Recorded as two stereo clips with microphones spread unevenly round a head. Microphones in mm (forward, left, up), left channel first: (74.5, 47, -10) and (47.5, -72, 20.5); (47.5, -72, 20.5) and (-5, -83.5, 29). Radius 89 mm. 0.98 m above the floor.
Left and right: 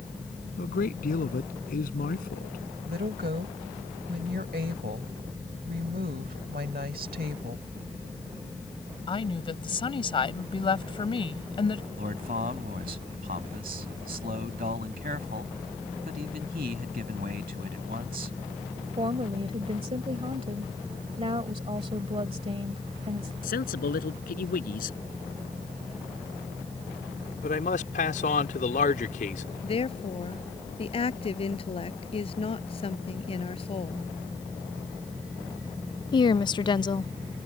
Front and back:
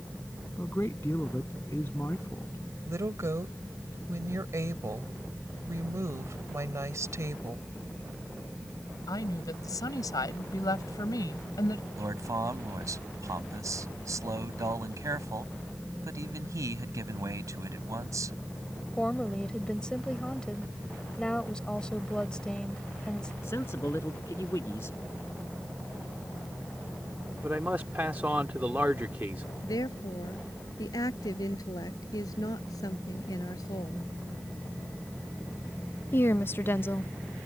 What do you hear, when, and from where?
0.6 s a man speaking: 85° left
2.9 s a woman speaking: 140° right
9.1 s a woman speaking: 30° left
12.0 s a man speaking: 150° right
19.0 s a woman speaking: 65° right
23.4 s a man speaking: 85° left
27.4 s a man speaking: 115° left
29.6 s a woman speaking: 35° left
36.1 s a woman speaking: 50° left